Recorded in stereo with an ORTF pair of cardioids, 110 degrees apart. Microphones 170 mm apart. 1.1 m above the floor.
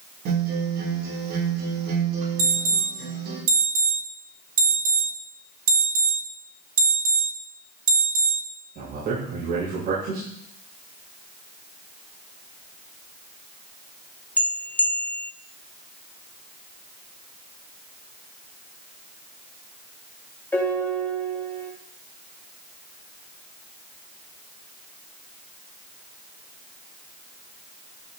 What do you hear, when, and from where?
0.2 s a guitar: 70° right, 7 m
2.4 s an alarm: 55° right, 5 m
8.8 s a man speaking: 70° right, 6 m
14.4 s a bell: 10° left, 0.5 m
20.5 s a piano: 10° left, 2.5 m